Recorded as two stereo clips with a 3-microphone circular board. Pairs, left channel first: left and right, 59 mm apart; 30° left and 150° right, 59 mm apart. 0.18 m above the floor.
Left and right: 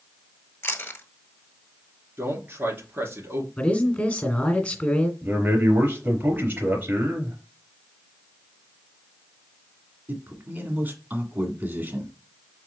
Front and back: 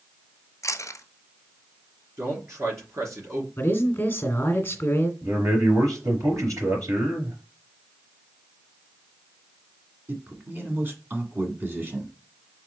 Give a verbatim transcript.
Don't try to press it open. But isn't this an odd experience? There may be worse than poacher's traps here. It put me in a most awkward position.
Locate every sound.
0.6 s chewing: 45° left, 1.0 m
2.2 s a man speaking: 135° right, 2.5 m
3.6 s a man speaking: 40° left, 1.8 m
5.2 s a man speaking: 145° right, 3.5 m
10.1 s a man speaking: 125° right, 1.6 m